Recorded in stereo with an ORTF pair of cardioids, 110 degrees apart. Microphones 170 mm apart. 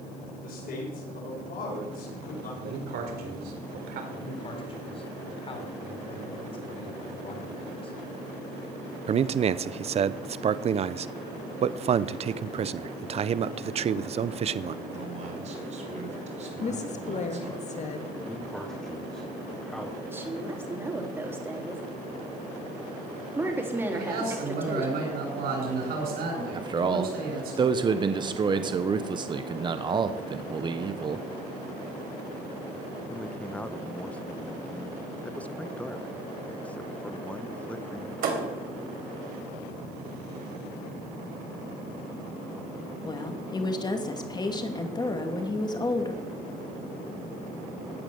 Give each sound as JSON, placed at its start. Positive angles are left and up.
{"t": 0.4, "sound": "a man speaking", "azimuth_deg": 60, "distance_m": 6.0}
{"t": 2.6, "sound": "a man speaking", "azimuth_deg": -70, "distance_m": 4.0}
{"t": 4.1, "sound": "a man speaking", "azimuth_deg": 35, "distance_m": 4.5}
{"t": 9.1, "sound": "a man speaking", "azimuth_deg": -40, "distance_m": 0.7}
{"t": 14.8, "sound": "a man speaking", "azimuth_deg": -40, "distance_m": 5.0}
{"t": 16.6, "sound": "a woman speaking", "azimuth_deg": 45, "distance_m": 2.5}
{"t": 18.1, "sound": "a man speaking", "azimuth_deg": 5, "distance_m": 2.5}
{"t": 20.0, "sound": "a woman speaking", "azimuth_deg": -15, "distance_m": 3.5}
{"t": 23.9, "sound": "a man speaking", "azimuth_deg": -65, "distance_m": 8.0}
{"t": 26.5, "sound": "a man speaking", "azimuth_deg": -25, "distance_m": 0.9}
{"t": 33.1, "sound": "a man speaking", "azimuth_deg": 10, "distance_m": 0.9}
{"t": 38.2, "sound": "a thud", "azimuth_deg": -60, "distance_m": 3.5}
{"t": 43.0, "sound": "a woman speaking", "azimuth_deg": 25, "distance_m": 2.5}